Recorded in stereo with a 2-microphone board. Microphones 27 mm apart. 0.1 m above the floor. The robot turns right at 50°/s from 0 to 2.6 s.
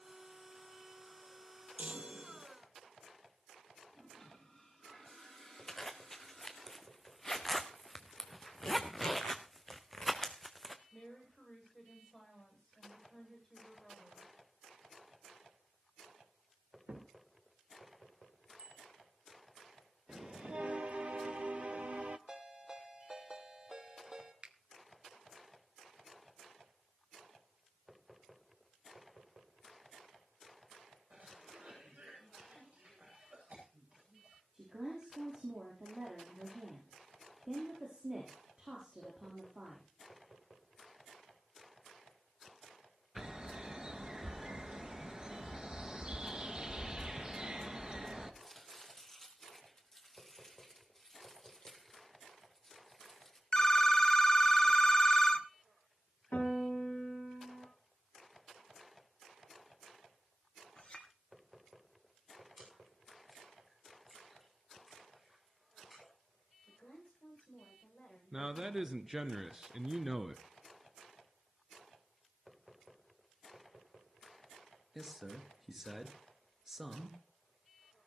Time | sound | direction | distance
1.8 | a chime | 70° right | 0.9 m
3.9 | a toilet flushing | 15° left (ahead or behind) | 10 m
5.7 | a zipper | 15° left (ahead or behind) | 1.6 m
10.9 | a woman speaking | 25° left (ahead or behind) | 9 m
16.9 | a crack | 80° right | 4.5 m
18.6 | a bicycle bell | 45° right (ahead or behind) | 6.5 m
20.1 | a bell | 55° right (ahead or behind) | 0.5 m
22.3 | a ringtone | 25° right (ahead or behind) | 2.5 m
24.4 | a finger snap | 40° right (ahead or behind) | 1.1 m
31.1 | a cough | 55° right (ahead or behind) | 9 m
34.5 | a woman speaking | 30° right (ahead or behind) | 6.5 m
39.0 | a cowbell | centre (ahead or behind) | 9 m
43.2 | a bird | 35° right (ahead or behind) | 1.9 m
48.4 | chopping | 20° left (ahead or behind) | 4 m
53.5 | a phone ringing | 25° left (ahead or behind) | 0.7 m
56.3 | a piano | 75° left (ahead or behind) | 7.5 m
60.8 | a clink | 50° left (ahead or behind) | 3.5 m
62.6 | a splash | centre (ahead or behind) | 9 m
66.6 | a woman speaking | 55° left (ahead or behind) | 10 m
68.3 | a man speaking | 25° right (ahead or behind) | 1.1 m
75.0 | a man speaking | 15° right (ahead or behind) | 2 m